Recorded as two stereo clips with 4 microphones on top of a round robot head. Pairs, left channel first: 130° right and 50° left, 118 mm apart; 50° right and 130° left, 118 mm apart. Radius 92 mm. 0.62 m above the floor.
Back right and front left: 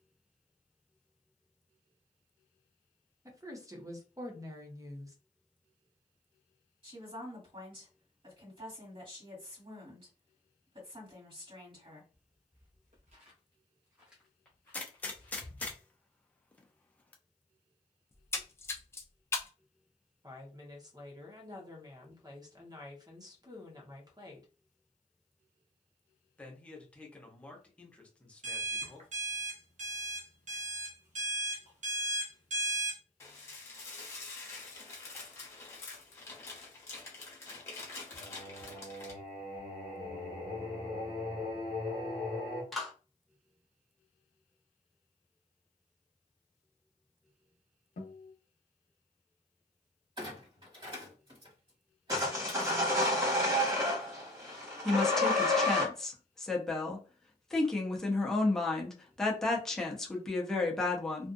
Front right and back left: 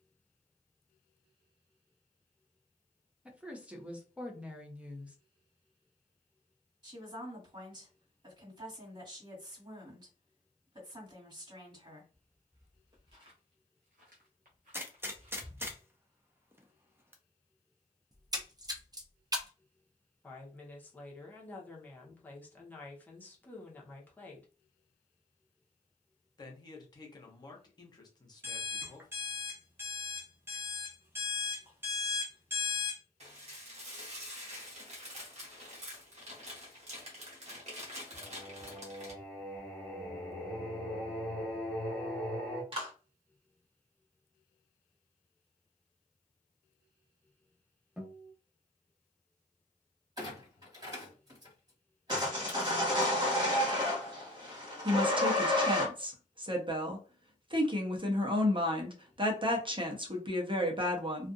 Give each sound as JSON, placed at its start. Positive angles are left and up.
{"t": 3.2, "sound": "a woman speaking", "azimuth_deg": 65, "distance_m": 0.8}
{"t": 6.8, "sound": "a woman speaking", "azimuth_deg": 85, "distance_m": 1.9}
{"t": 12.1, "sound": "footsteps", "azimuth_deg": 60, "distance_m": 1.2}
{"t": 14.7, "sound": "a gunshot", "azimuth_deg": 170, "distance_m": 0.7}
{"t": 18.1, "sound": "a splash", "azimuth_deg": 170, "distance_m": 0.6}
{"t": 20.2, "sound": "a woman speaking", "azimuth_deg": 20, "distance_m": 1.0}
{"t": 26.4, "sound": "a man speaking", "azimuth_deg": -60, "distance_m": 1.0}
{"t": 28.4, "sound": "an alarm clock", "azimuth_deg": 60, "distance_m": 0.9}
{"t": 33.2, "sound": "dishes clattering", "azimuth_deg": 160, "distance_m": 1.1}
{"t": 38.1, "sound": "singing", "azimuth_deg": 30, "distance_m": 1.2}
{"t": 42.7, "sound": "a clap", "azimuth_deg": 140, "distance_m": 1.3}
{"t": 48.0, "sound": "a guitar", "azimuth_deg": -145, "distance_m": 0.8}
{"t": 50.2, "sound": "a clunk", "azimuth_deg": 85, "distance_m": 1.9}
{"t": 52.1, "sound": "sawing", "azimuth_deg": 105, "distance_m": 1.5}
{"t": 54.9, "sound": "a woman speaking", "azimuth_deg": 145, "distance_m": 0.9}